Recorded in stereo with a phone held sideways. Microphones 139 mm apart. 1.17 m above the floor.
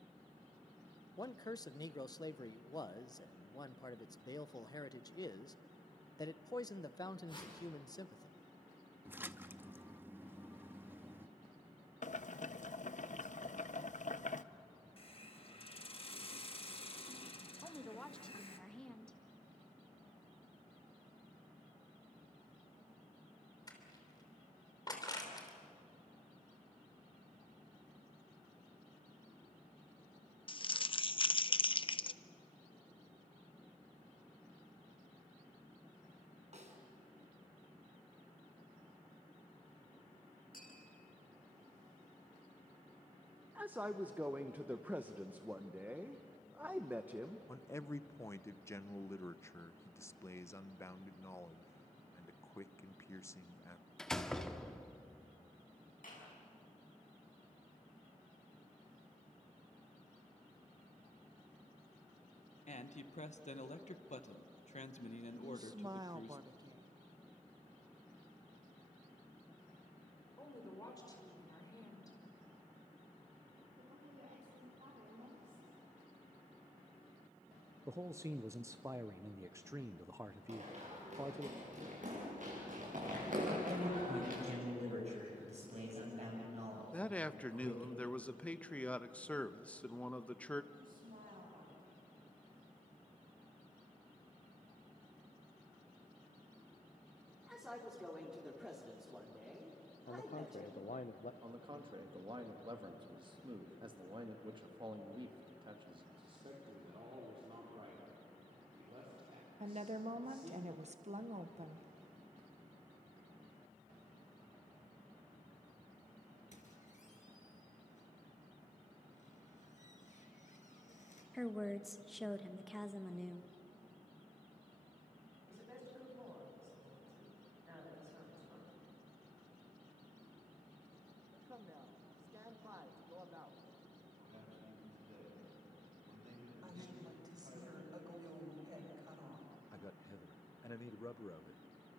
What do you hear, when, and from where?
1.2 s a man speaking: 25° left (ahead or behind), 0.7 m
7.3 s a whoosh: 35° left (ahead or behind), 5 m
9.1 s a splash: 15° right (ahead or behind), 0.6 m
12.0 s boiling: 60° left (ahead or behind), 0.6 m
15.0 s a hiss: 45° left (ahead or behind), 1.2 m
17.6 s a woman speaking: 5° left (ahead or behind), 1.6 m
23.7 s crushing: 30° left (ahead or behind), 3.5 m
30.5 s crumpling: 40° left (ahead or behind), 0.5 m
36.5 s a snare drum: 55° right (ahead or behind), 3.5 m
40.5 s tapping: 90° left, 9.5 m
43.5 s a man speaking: 10° right (ahead or behind), 0.9 m
47.5 s a man speaking: 20° left (ahead or behind), 0.7 m
54.0 s a door slam: 5° left (ahead or behind), 1.3 m
56.0 s a clap: 75° left (ahead or behind), 7.5 m
62.7 s a man speaking: 55° left (ahead or behind), 1.1 m
65.4 s a woman speaking: 30° right (ahead or behind), 0.6 m
70.3 s a woman speaking: 30° left (ahead or behind), 5 m
73.8 s a woman speaking: 60° right (ahead or behind), 3.5 m
77.9 s a man speaking: 20° right (ahead or behind), 0.6 m
80.5 s running footsteps: 55° right (ahead or behind), 8.5 m; by 84.5 s 75° right (ahead or behind), 10 m
83.5 s a man speaking: 50° right (ahead or behind), 8 m
86.9 s a man speaking: 10° left (ahead or behind), 0.8 m
90.7 s a woman speaking: 90° right, 8.5 m
97.5 s a man speaking: 5° right (ahead or behind), 3 m
100.1 s a man speaking: 65° left (ahead or behind), 0.7 m
101.4 s a man speaking: 35° right (ahead or behind), 1.7 m
106.2 s a man speaking: 40° right (ahead or behind), 3 m
109.6 s a woman speaking: 55° right (ahead or behind), 1.0 m
116.5 s a squeak: 60° left (ahead or behind), 3.5 m
121.3 s a woman speaking: centre (ahead or behind), 1.4 m
125.5 s a woman speaking: 20° right (ahead or behind), 8.5 m
131.3 s a man speaking: 20° right (ahead or behind), 2 m
134.2 s a man speaking: 60° right (ahead or behind), 8.5 m
136.6 s a woman speaking: 30° right (ahead or behind), 5 m
139.7 s a man speaking: 25° left (ahead or behind), 0.6 m